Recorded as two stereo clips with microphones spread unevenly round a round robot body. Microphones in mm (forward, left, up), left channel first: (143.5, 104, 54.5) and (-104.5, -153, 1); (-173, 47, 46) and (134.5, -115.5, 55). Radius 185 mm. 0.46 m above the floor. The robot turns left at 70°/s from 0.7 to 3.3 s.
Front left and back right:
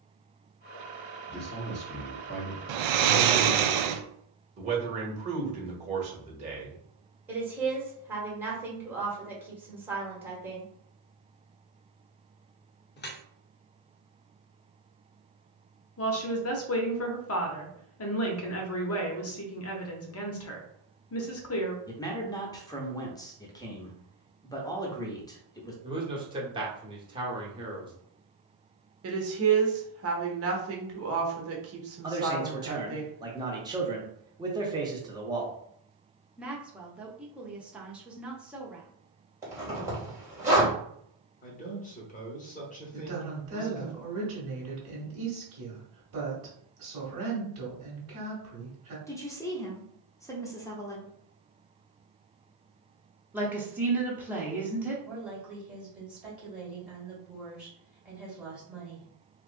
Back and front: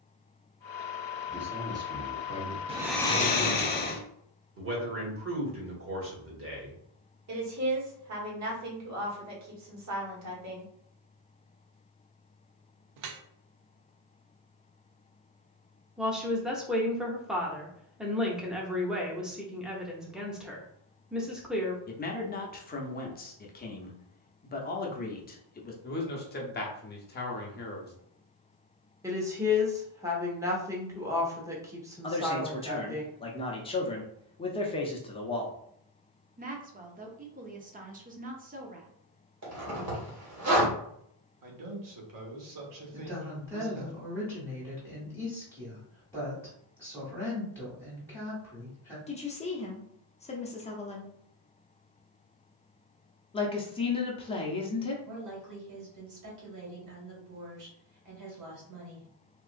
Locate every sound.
1.3 s a man speaking: 65° left, 1.4 m; by 2.6 s 30° right, 1.4 m
2.7 s snoring: 100° right, 0.5 m; by 4.0 s 145° right, 0.5 m
4.6 s a man speaking: 75° right, 1.5 m
7.3 s a woman speaking: 55° right, 1.6 m
13.0 s dripping: 20° right, 0.6 m
16.0 s a woman speaking: 60° left, 0.7 m
21.9 s a man speaking: 135° left, 0.8 m
25.8 s a man speaking: straight behind, 1.1 m
29.0 s a woman speaking: 110° right, 1.1 m
32.0 s a man speaking: 165° right, 0.8 m
36.4 s a woman speaking: 70° right, 0.8 m
39.4 s a zipper: 60° right, 1.8 m
41.4 s a man speaking: 25° right, 1.3 m
42.9 s a woman speaking: 130° right, 1.6 m
49.1 s a woman speaking: 140° left, 0.7 m
53.3 s a woman speaking: 175° right, 0.9 m
55.0 s a woman speaking: 55° right, 1.9 m